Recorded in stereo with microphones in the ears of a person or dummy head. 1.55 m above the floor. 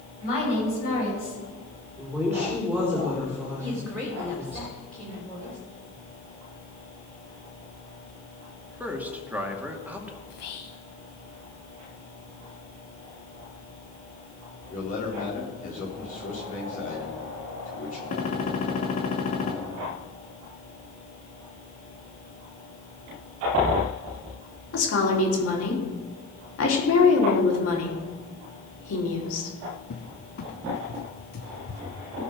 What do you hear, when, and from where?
0.2 s a woman speaking: 50° left (ahead or behind), 7.5 m
2.0 s a woman speaking: 5° left (ahead or behind), 4 m
3.6 s a woman speaking: 10° left (ahead or behind), 4 m
8.8 s a man speaking: 10° right (ahead or behind), 2 m
10.3 s whispering: 60° left (ahead or behind), 0.9 m
14.7 s a man speaking: 45° left (ahead or behind), 4 m
18.1 s a gunshot: 45° left (ahead or behind), 1.7 m
24.7 s a woman speaking: 75° left (ahead or behind), 3.5 m
29.9 s a cupboard door: 55° left (ahead or behind), 1.1 m